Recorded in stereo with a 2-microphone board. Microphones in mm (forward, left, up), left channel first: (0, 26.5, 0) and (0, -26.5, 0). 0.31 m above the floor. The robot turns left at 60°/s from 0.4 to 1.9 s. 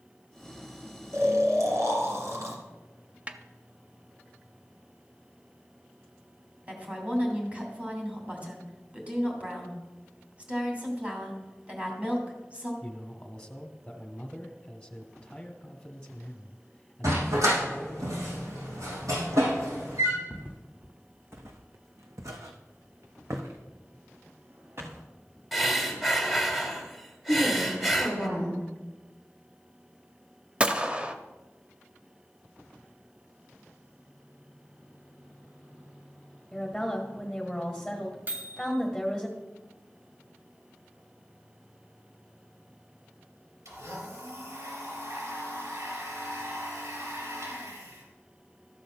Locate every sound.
1.1 s snoring: 70° right, 1.8 m; by 2.5 s 115° right, 1.8 m
3.3 s a snare drum: 25° right (ahead or behind), 0.5 m
6.7 s a woman speaking: 25° right (ahead or behind), 2.5 m
12.8 s a man speaking: 10° left (ahead or behind), 1.3 m
17.0 s a dog barking: 85° right, 5.5 m
20.3 s footsteps: 25° right (ahead or behind), 1.3 m; by 25.0 s 50° right (ahead or behind), 2.5 m
25.5 s breathing: centre (ahead or behind), 1.6 m
27.3 s a woman speaking: 75° right (ahead or behind), 5.5 m
30.6 s a gunshot: 20° right (ahead or behind), 0.6 m
36.5 s a woman speaking: centre (ahead or behind), 1.5 m
38.3 s a microwave: 40° right (ahead or behind), 1.8 m
43.6 s a blender: 75° right (ahead or behind), 5 m